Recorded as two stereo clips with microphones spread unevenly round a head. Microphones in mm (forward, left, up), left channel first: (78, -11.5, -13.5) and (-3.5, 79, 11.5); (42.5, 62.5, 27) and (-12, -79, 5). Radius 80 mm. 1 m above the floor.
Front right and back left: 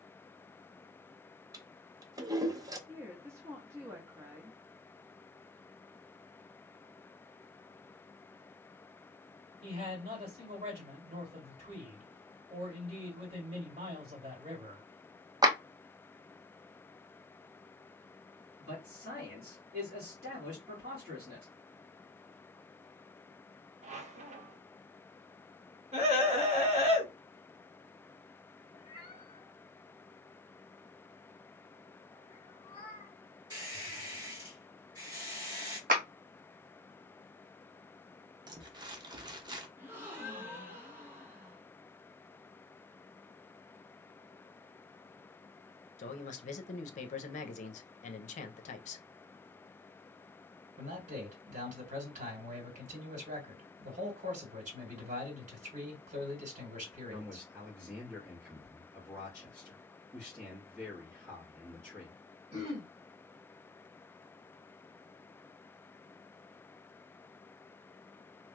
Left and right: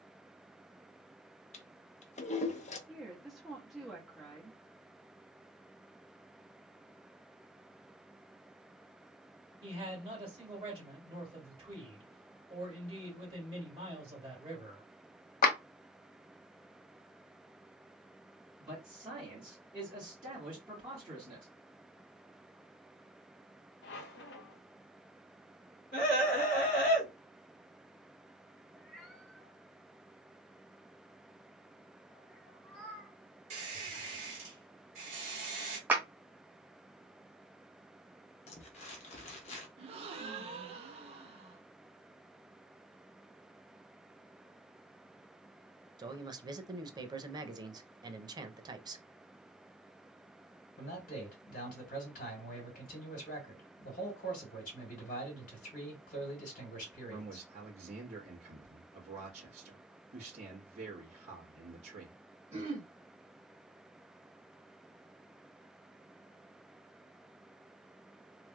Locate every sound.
1.5 s a toilet flushing: 70° left, 0.5 m
2.9 s a woman speaking: 170° right, 0.7 m
9.6 s a man speaking: 170° right, 2 m
15.4 s a clap: 70° left, 0.6 m
18.6 s a man speaking: 175° right, 1.7 m
23.8 s a squeak: 95° left, 0.6 m
25.9 s a scream: 100° left, 1.8 m
28.7 s a cat meowing: 10° right, 0.8 m
33.5 s a squeak: 165° right, 2 m
35.9 s a clap: 165° left, 0.6 m
38.5 s crumpling: 100° left, 0.7 m
39.8 s a gasp: 145° right, 0.5 m
46.0 s a man speaking: 50° right, 0.6 m
50.8 s a man speaking: 110° left, 2.0 m
57.1 s a man speaking: 150° right, 1.3 m
62.5 s throat clearing: 165° right, 2 m